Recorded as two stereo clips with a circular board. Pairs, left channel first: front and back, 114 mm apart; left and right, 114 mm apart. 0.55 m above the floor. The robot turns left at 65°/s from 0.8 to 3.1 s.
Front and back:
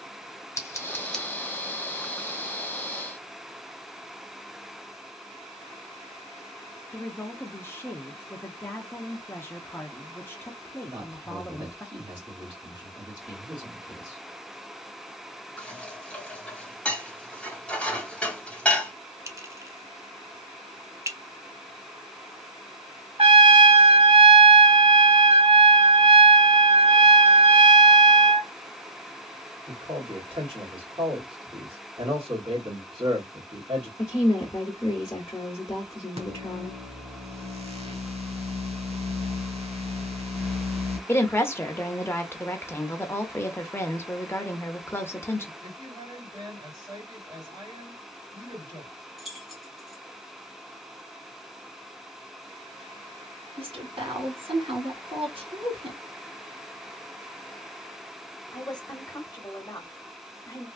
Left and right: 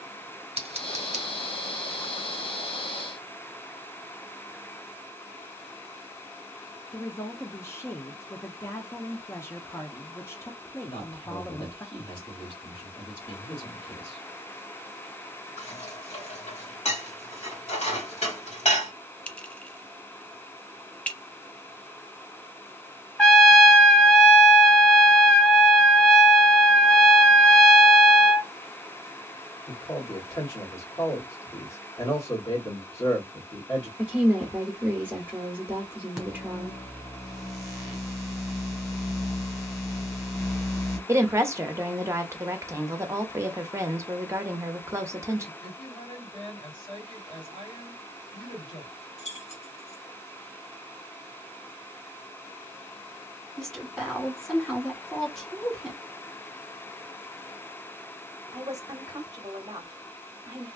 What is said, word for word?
The result of these shades was a dazzling pleasure party which took place in the following. He has the loose notion of its being his own place. He called the attention of his colleagues to these, and also bade them observe that the edge I came at it by degrees after I was adapted into the trial. It impressed her during the drive to the rectangle that all three of her friends were regarding her with close attention. If you haven't been as psychic as I am, you object. Mister Bowles somehow let fall to him. I was uncomfortable enough. I'm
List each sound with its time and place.
0.6 s scissors: 65° right, 0.9 m; by 1.2 s 90° right, 0.9 m
6.9 s a woman speaking: 45° left, 0.6 m
10.8 s a man speaking: 130° left, 2 m
15.6 s dishes clattering: 80° left, 1.5 m
19.3 s a clink: 155° left, 0.6 m
23.2 s a trumpet: 175° left, 1.3 m
29.7 s a man speaking: 140° left, 1.8 m
34.0 s a woman speaking: 25° right, 1.2 m
36.2 s a microwave: 175° right, 1.3 m
41.1 s a woman speaking: 50° right, 0.8 m
45.6 s a woman speaking: 125° left, 2.5 m
49.2 s keys jangling: 90° left, 1.5 m
53.6 s a woman speaking: straight behind, 1.9 m
58.5 s a woman speaking: 45° right, 1.1 m